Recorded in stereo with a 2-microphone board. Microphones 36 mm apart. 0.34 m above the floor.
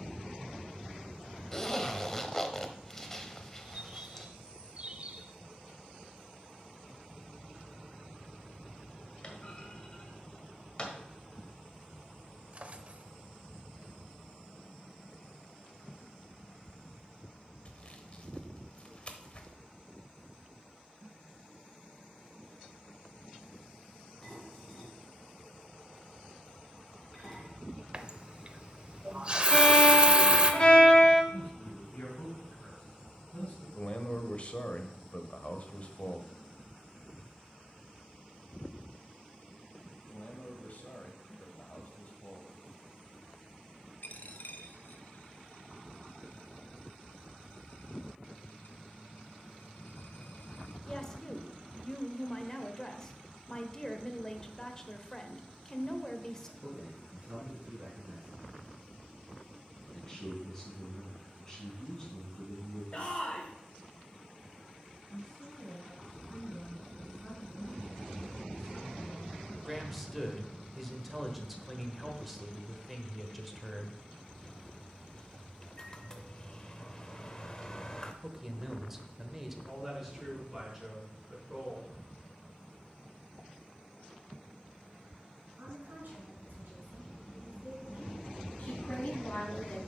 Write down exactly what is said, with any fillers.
Sorry, but the house was full. The landlord was sorry, but the house was full. Yes, you, you whom I now address, my dear middle-aged bachelor friend, can nowhere be so. Okay, tell me the feedback on that. Actually, this is a woman. She used me for the year. Die! Graham stood, his intelligence clinging helplessly to the thing he had just heard. Hooky and Mills, amazed. All that is true, replied Joe, but gold. On the contrary, he prayed wildly that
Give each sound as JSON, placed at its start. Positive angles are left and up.
{"t": 1.5, "sound": "a zipper", "side_deg": 15, "distance_m": 0.8}
{"t": 3.6, "sound": "a bird", "side_deg": -35, "distance_m": 0.6}
{"t": 9.2, "sound": "a clunk", "side_deg": 30, "distance_m": 1.5}
{"t": 12.5, "sound": "a drawer", "side_deg": -40, "distance_m": 0.6}
{"t": 17.6, "sound": "sawing", "side_deg": 35, "distance_m": 1.0}
{"t": 24.2, "sound": "dishes clattering", "side_deg": 10, "distance_m": 3.0}
{"t": 27.9, "sound": "a running tap", "side_deg": -30, "distance_m": 0.6}
{"t": 29.5, "sound": "a violin", "side_deg": 30, "distance_m": 1.0}
{"t": 31.3, "sound": "a man speaking", "side_deg": 50, "distance_m": 4.0}
{"t": 33.8, "sound": "a man speaking", "side_deg": 40, "distance_m": 1.0}
{"t": 40.1, "sound": "a man speaking", "side_deg": 50, "distance_m": 1.8}
{"t": 44.0, "sound": "a dropped coin", "side_deg": 75, "distance_m": 0.7}
{"t": 50.9, "sound": "a woman speaking", "side_deg": 15, "distance_m": 0.9}
{"t": 56.6, "sound": "a man speaking", "side_deg": -45, "distance_m": 3.0}
{"t": 59.9, "sound": "a man speaking", "side_deg": 15, "distance_m": 3.5}
{"t": 62.9, "sound": "a shout", "side_deg": 30, "distance_m": 1.8}
{"t": 65.1, "sound": "a woman speaking", "side_deg": 5, "distance_m": 5.0}
{"t": 69.7, "sound": "a man speaking", "side_deg": 0, "distance_m": 1.2}
{"t": 74.3, "sound": "a microwave", "side_deg": 20, "distance_m": 0.8}
{"t": 78.2, "sound": "a man speaking", "side_deg": -10, "distance_m": 0.9}
{"t": 79.7, "sound": "a man speaking", "side_deg": -5, "distance_m": 4.5}
{"t": 85.6, "sound": "a woman speaking", "side_deg": -65, "distance_m": 3.5}
{"t": 88.6, "sound": "a woman speaking", "side_deg": 45, "distance_m": 2.5}